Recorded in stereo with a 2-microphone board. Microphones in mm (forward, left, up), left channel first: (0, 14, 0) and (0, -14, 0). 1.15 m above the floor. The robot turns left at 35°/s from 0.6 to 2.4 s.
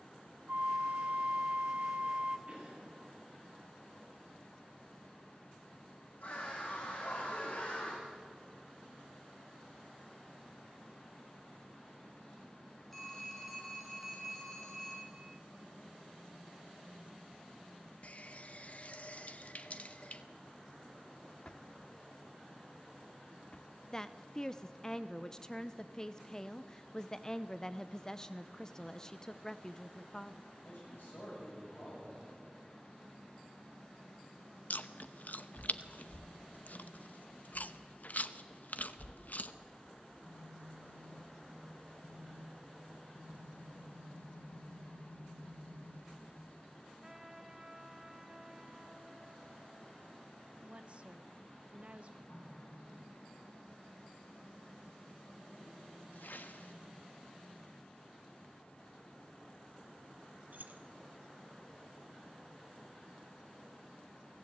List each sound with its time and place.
0.5 s a flute: 70° right, 1.0 m; by 2.4 s 130° right, 1.0 m
2.5 s a cough: 20° right (ahead or behind), 10 m
6.2 s a scream: 55° left (ahead or behind), 3 m
12.9 s a phone ringing: 10° left (ahead or behind), 6 m
18.0 s a running tap: 45° left (ahead or behind), 1.2 m
21.4 s a drawer: 35° left (ahead or behind), 1.4 m
23.9 s a woman speaking: 20° left (ahead or behind), 0.6 m
30.6 s a man speaking: 80° left, 8.5 m
34.7 s chewing: 60° left (ahead or behind), 0.7 m
40.1 s a phone buzzing: 80° left, 1.5 m
47.0 s a trumpet: 20° right (ahead or behind), 3 m
50.6 s a woman speaking: 40° right (ahead or behind), 1.0 m
52.3 s a running tap: 65° left (ahead or behind), 5 m
56.1 s a whoosh: 85° left, 1.2 m
60.5 s keys jangling: 60° right (ahead or behind), 1.0 m